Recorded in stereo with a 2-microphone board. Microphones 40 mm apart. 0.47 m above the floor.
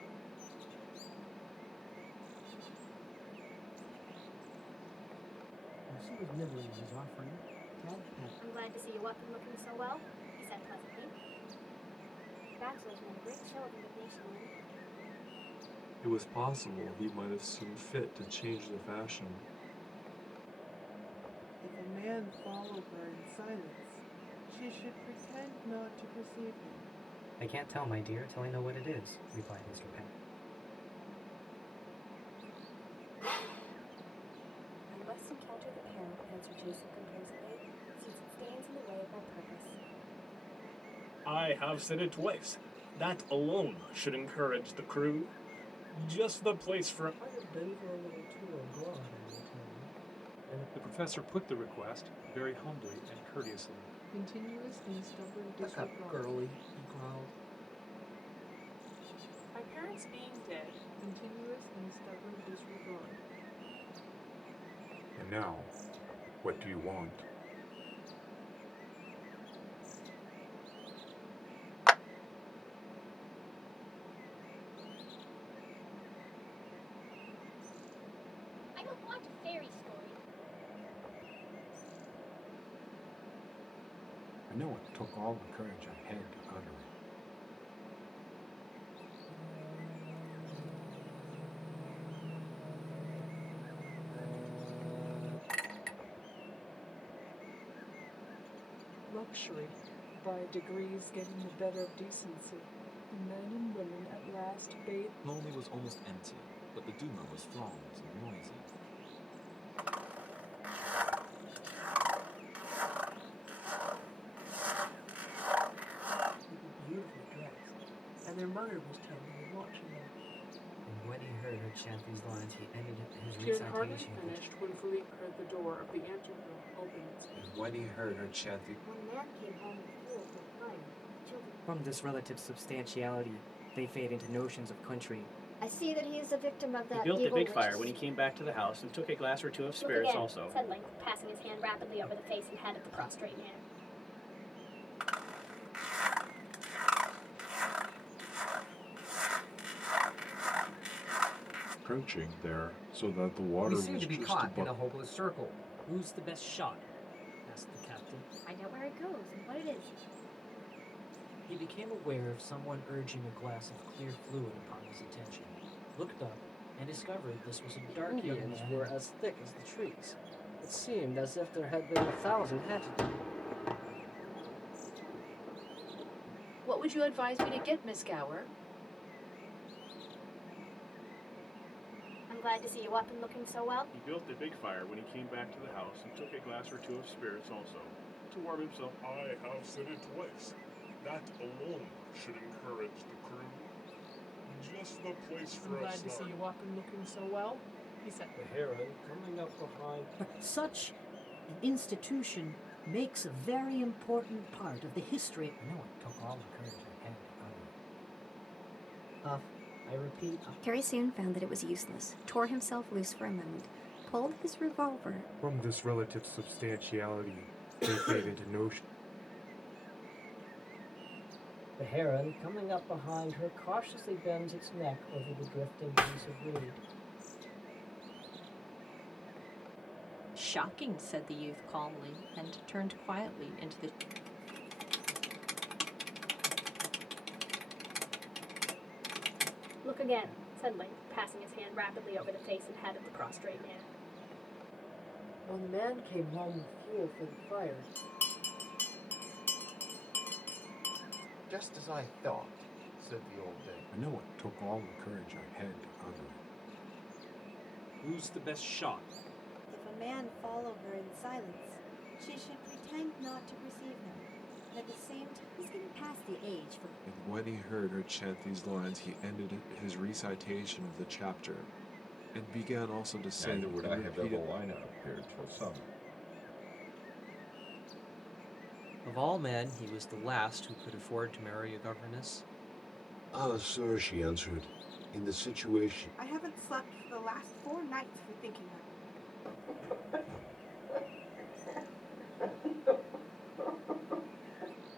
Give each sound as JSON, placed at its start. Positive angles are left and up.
{"t": 5.9, "sound": "a man speaking", "side_deg": 5, "distance_m": 1.4}
{"t": 8.4, "sound": "a woman speaking", "side_deg": -55, "distance_m": 1.8}
{"t": 12.5, "sound": "a woman speaking", "side_deg": -35, "distance_m": 1.5}
{"t": 16.0, "sound": "a man speaking", "side_deg": 20, "distance_m": 1.4}
{"t": 21.6, "sound": "a woman speaking", "side_deg": -35, "distance_m": 1.0}
{"t": 27.4, "sound": "a man speaking", "side_deg": 40, "distance_m": 1.5}
{"t": 33.2, "sound": "breathing", "side_deg": 35, "distance_m": 0.8}
{"t": 34.9, "sound": "a woman speaking", "side_deg": -45, "distance_m": 1.7}
{"t": 41.2, "sound": "a man speaking", "side_deg": -20, "distance_m": 1.2}
{"t": 47.2, "sound": "a woman speaking", "side_deg": -40, "distance_m": 1.3}
{"t": 50.8, "sound": "a man speaking", "side_deg": 20, "distance_m": 0.9}
{"t": 54.1, "sound": "a woman speaking", "side_deg": -5, "distance_m": 0.9}
{"t": 55.6, "sound": "a woman speaking", "side_deg": -25, "distance_m": 1.4}
{"t": 59.5, "sound": "a woman speaking", "side_deg": -10, "distance_m": 1.9}
{"t": 61.0, "sound": "a woman speaking", "side_deg": -40, "distance_m": 1.7}
{"t": 65.2, "sound": "a man speaking", "side_deg": -45, "distance_m": 1.0}
{"t": 71.9, "sound": "a clap", "side_deg": 15, "distance_m": 0.5}
{"t": 78.8, "sound": "a woman speaking", "side_deg": -20, "distance_m": 1.2}
{"t": 84.5, "sound": "a man speaking", "side_deg": -25, "distance_m": 0.8}
{"t": 89.3, "sound": "singing", "side_deg": -5, "distance_m": 1.1}
{"t": 95.5, "sound": "a clink", "side_deg": 15, "distance_m": 1.3}
{"t": 99.1, "sound": "a woman speaking", "side_deg": 40, "distance_m": 1.0}
{"t": 105.2, "sound": "a man speaking", "side_deg": 10, "distance_m": 0.8}
{"t": 109.8, "sound": "a zipper", "side_deg": -35, "distance_m": 1.4}
{"t": 116.5, "sound": "a woman speaking", "side_deg": -45, "distance_m": 1.7}
{"t": 120.9, "sound": "a man speaking", "side_deg": 40, "distance_m": 1.2}
{"t": 123.4, "sound": "a woman speaking", "side_deg": 45, "distance_m": 1.1}
{"t": 127.3, "sound": "a man speaking", "side_deg": 5, "distance_m": 1.7}
{"t": 128.8, "sound": "a woman speaking", "side_deg": -30, "distance_m": 1.8}
{"t": 131.7, "sound": "a man speaking", "side_deg": -5, "distance_m": 0.8}
{"t": 135.6, "sound": "a woman speaking", "side_deg": 30, "distance_m": 1.2}
{"t": 136.9, "sound": "a man speaking", "side_deg": 15, "distance_m": 0.9}
{"t": 139.8, "sound": "a woman speaking", "side_deg": -40, "distance_m": 2.0}
{"t": 145.0, "sound": "a zipper", "side_deg": -20, "distance_m": 1.5}
{"t": 151.8, "sound": "a man speaking", "side_deg": 25, "distance_m": 0.9}
{"t": 153.7, "sound": "a man speaking", "side_deg": 5, "distance_m": 2.0}
{"t": 155.9, "sound": "a man speaking", "side_deg": 15, "distance_m": 0.7}
{"t": 158.3, "sound": "a woman speaking", "side_deg": 20, "distance_m": 0.9}
{"t": 161.5, "sound": "a man speaking", "side_deg": 20, "distance_m": 1.3}
{"t": 167.9, "sound": "a man speaking", "side_deg": 15, "distance_m": 1.1}
{"t": 171.9, "sound": "a gunshot", "side_deg": 25, "distance_m": 0.8}
{"t": 176.7, "sound": "a woman speaking", "side_deg": -20, "distance_m": 1.5}
{"t": 182.3, "sound": "a woman speaking", "side_deg": 40, "distance_m": 1.6}
{"t": 183.9, "sound": "a man speaking", "side_deg": 30, "distance_m": 1.0}
{"t": 189.0, "sound": "a man speaking", "side_deg": 5, "distance_m": 1.4}
{"t": 195.6, "sound": "a woman speaking", "side_deg": 5, "distance_m": 1.2}
{"t": 198.4, "sound": "a man speaking", "side_deg": 5, "distance_m": 1.9}
{"t": 200.2, "sound": "a man speaking", "side_deg": 20, "distance_m": 0.8}
{"t": 205.6, "sound": "a man speaking", "side_deg": -50, "distance_m": 1.8}
{"t": 209.2, "sound": "a man speaking", "side_deg": -20, "distance_m": 1.7}
{"t": 210.6, "sound": "a woman speaking", "side_deg": 10, "distance_m": 0.8}
{"t": 215.4, "sound": "a man speaking", "side_deg": -45, "distance_m": 0.9}
{"t": 217.8, "sound": "a cough", "side_deg": -10, "distance_m": 1.6}
{"t": 221.8, "sound": "a man speaking", "side_deg": -25, "distance_m": 1.9}
{"t": 226.0, "sound": "a door slam", "side_deg": -25, "distance_m": 0.9}
{"t": 230.4, "sound": "a woman speaking", "side_deg": -10, "distance_m": 1.2}
{"t": 234.0, "sound": "writing", "side_deg": -5, "distance_m": 1.1}
{"t": 239.8, "sound": "a woman speaking", "side_deg": -40, "distance_m": 1.0}
{"t": 245.5, "sound": "a woman speaking", "side_deg": 40, "distance_m": 1.4}
{"t": 247.9, "sound": "a bell", "side_deg": 60, "distance_m": 0.6}
{"t": 251.5, "sound": "a man speaking", "side_deg": -35, "distance_m": 1.3}
{"t": 253.9, "sound": "a man speaking", "side_deg": -10, "distance_m": 0.7}
{"t": 258.0, "sound": "a man speaking", "side_deg": 20, "distance_m": 1.1}
{"t": 259.7, "sound": "a woman speaking", "side_deg": -5, "distance_m": 1.5}
{"t": 265.6, "sound": "a woman speaking", "side_deg": 25, "distance_m": 0.9}
{"t": 267.1, "sound": "a man speaking", "side_deg": -5, "distance_m": 0.7}
{"t": 273.4, "sound": "a man speaking", "side_deg": -55, "distance_m": 1.5}
{"t": 279.1, "sound": "a man speaking", "side_deg": 5, "distance_m": 0.8}
{"t": 283.3, "sound": "a man speaking", "side_deg": -20, "distance_m": 1.6}
{"t": 286.2, "sound": "a woman speaking", "side_deg": 30, "distance_m": 1.0}
{"t": 289.4, "sound": "laughter", "side_deg": 10, "distance_m": 1.2}